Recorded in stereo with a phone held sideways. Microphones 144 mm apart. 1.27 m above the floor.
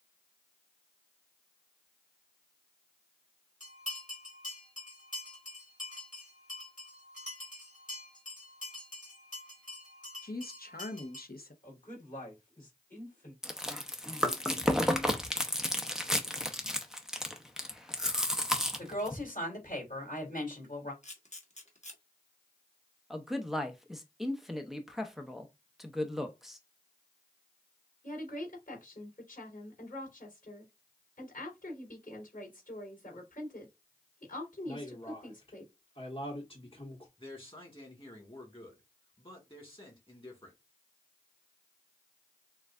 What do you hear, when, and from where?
3.6 s a bell: 55° left (ahead or behind), 2.5 m
10.2 s a woman speaking: 80° left, 0.9 m
11.6 s a man speaking: 65° left (ahead or behind), 3.5 m
13.4 s chewing: 5° right (ahead or behind), 0.7 m
18.8 s a woman speaking: 65° left (ahead or behind), 3 m
21.0 s a camera shutter: 50° left (ahead or behind), 1.2 m
23.1 s a man speaking: centre (ahead or behind), 0.8 m
28.0 s a woman speaking: 60° left (ahead or behind), 3.5 m
34.6 s a man speaking: 35° left (ahead or behind), 1.2 m
37.2 s a man speaking: 35° left (ahead or behind), 2 m